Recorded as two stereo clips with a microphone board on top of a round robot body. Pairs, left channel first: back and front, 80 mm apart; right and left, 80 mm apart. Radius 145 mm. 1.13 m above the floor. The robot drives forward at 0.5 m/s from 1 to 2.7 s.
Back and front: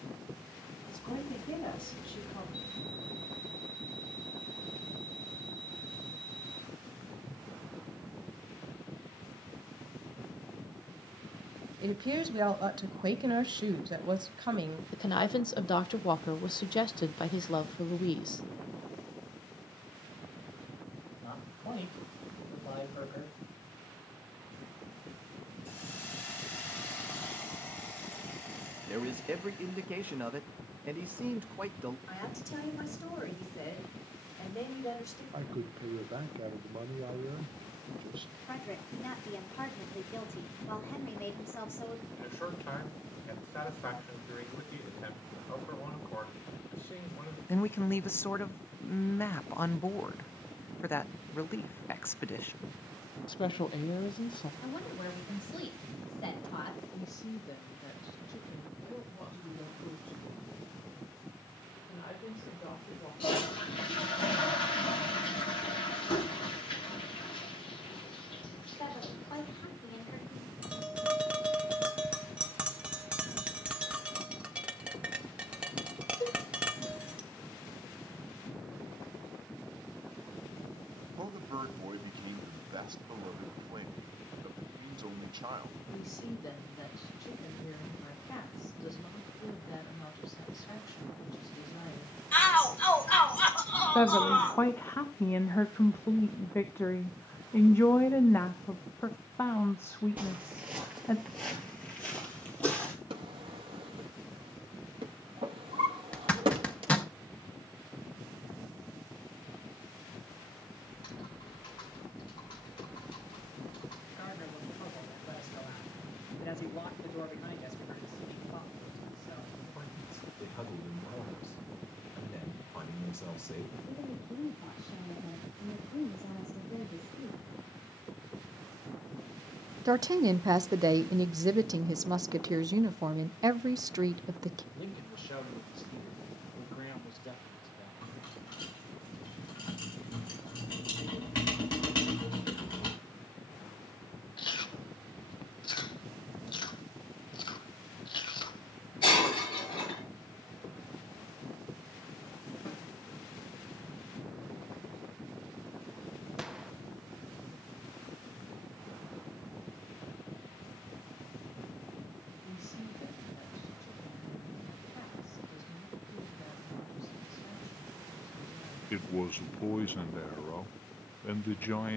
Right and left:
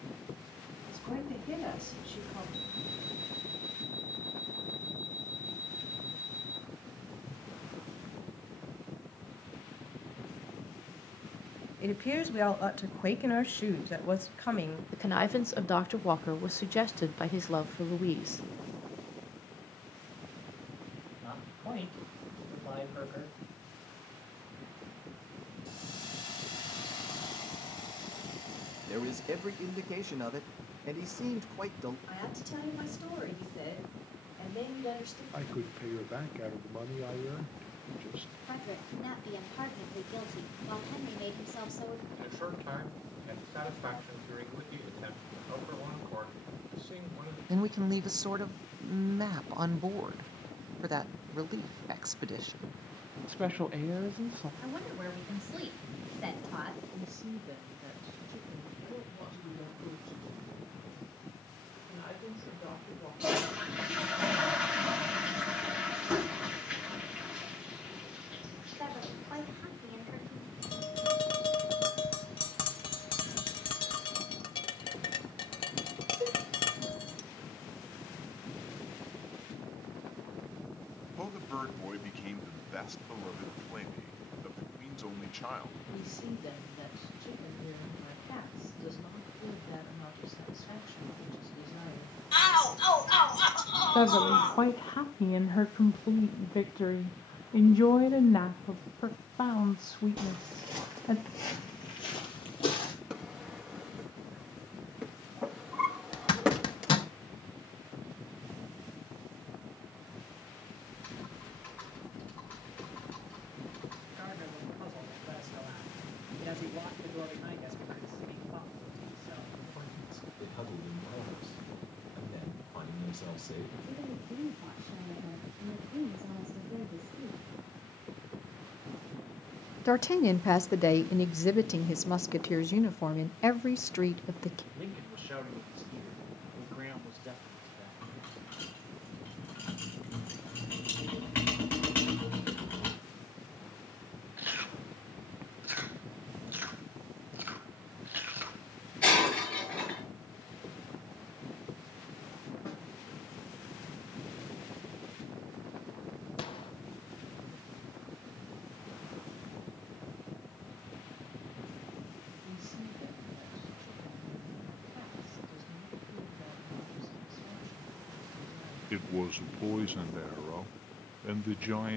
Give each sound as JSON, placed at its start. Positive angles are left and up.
{"t": 0.9, "sound": "a woman speaking", "azimuth_deg": -165, "distance_m": 7.5}
{"t": 2.5, "sound": "an alarm clock", "azimuth_deg": -155, "distance_m": 9.0}
{"t": 7.2, "sound": "a whoosh", "azimuth_deg": -120, "distance_m": 3.5}
{"t": 11.8, "sound": "a woman speaking", "azimuth_deg": -25, "distance_m": 1.0}
{"t": 14.9, "sound": "a woman speaking", "azimuth_deg": -150, "distance_m": 0.6}
{"t": 21.2, "sound": "a man speaking", "azimuth_deg": -165, "distance_m": 6.0}
{"t": 25.6, "sound": "a hiss", "azimuth_deg": -110, "distance_m": 3.5}
{"t": 28.9, "sound": "a man speaking", "azimuth_deg": 60, "distance_m": 0.9}
{"t": 32.1, "sound": "a woman speaking", "azimuth_deg": -130, "distance_m": 5.0}
{"t": 35.3, "sound": "a man speaking", "azimuth_deg": 15, "distance_m": 0.8}
{"t": 38.5, "sound": "a woman speaking", "azimuth_deg": -120, "distance_m": 2.5}
{"t": 42.2, "sound": "a man speaking", "azimuth_deg": 120, "distance_m": 4.0}
{"t": 47.5, "sound": "a woman speaking", "azimuth_deg": 120, "distance_m": 0.5}
{"t": 53.3, "sound": "a woman speaking", "azimuth_deg": 165, "distance_m": 0.7}
{"t": 54.6, "sound": "a woman speaking", "azimuth_deg": 170, "distance_m": 6.0}
{"t": 56.9, "sound": "a woman speaking", "azimuth_deg": 140, "distance_m": 1.3}
{"t": 58.8, "sound": "a woman speaking", "azimuth_deg": -110, "distance_m": 8.0}
{"t": 61.8, "sound": "a woman speaking", "azimuth_deg": -140, "distance_m": 4.5}
{"t": 63.2, "sound": "a toilet flushing", "azimuth_deg": 165, "distance_m": 1.1}
{"t": 68.8, "sound": "a woman speaking", "azimuth_deg": 150, "distance_m": 4.5}
{"t": 70.6, "sound": "tapping", "azimuth_deg": -75, "distance_m": 0.6}
{"t": 76.2, "sound": "a cowbell", "azimuth_deg": 135, "distance_m": 5.5}
{"t": 81.2, "sound": "a man speaking", "azimuth_deg": 0, "distance_m": 1.1}
{"t": 85.9, "sound": "a woman speaking", "azimuth_deg": -135, "distance_m": 10.0}
{"t": 92.3, "sound": "a shout", "azimuth_deg": -110, "distance_m": 3.5}
{"t": 94.0, "sound": "a woman speaking", "azimuth_deg": -120, "distance_m": 0.8}
{"t": 100.2, "sound": "footsteps", "azimuth_deg": 70, "distance_m": 1.5}
{"t": 103.1, "sound": "a drawer", "azimuth_deg": 10, "distance_m": 0.5}
{"t": 106.1, "sound": "a zipper", "azimuth_deg": -105, "distance_m": 1.0}
{"t": 110.9, "sound": "typing on a keyboard", "azimuth_deg": -160, "distance_m": 6.5}
{"t": 114.1, "sound": "a man speaking", "azimuth_deg": 140, "distance_m": 5.5}
{"t": 119.8, "sound": "a man speaking", "azimuth_deg": -120, "distance_m": 4.0}
{"t": 123.9, "sound": "a woman speaking", "azimuth_deg": 140, "distance_m": 4.0}
{"t": 129.8, "sound": "a woman speaking", "azimuth_deg": -40, "distance_m": 0.6}
{"t": 134.7, "sound": "a man speaking", "azimuth_deg": 160, "distance_m": 4.5}
{"t": 138.0, "sound": "a rattle", "azimuth_deg": -155, "distance_m": 5.5}
{"t": 144.4, "sound": "chewing", "azimuth_deg": 155, "distance_m": 0.6}
{"t": 149.0, "sound": "breaking glass", "azimuth_deg": -165, "distance_m": 8.0}
{"t": 152.7, "sound": "a snare drum", "azimuth_deg": -145, "distance_m": 8.5}
{"t": 156.4, "sound": "a gunshot", "azimuth_deg": -85, "distance_m": 0.5}
{"t": 162.4, "sound": "a woman speaking", "azimuth_deg": 130, "distance_m": 4.0}
{"t": 168.9, "sound": "a man speaking", "azimuth_deg": 140, "distance_m": 0.5}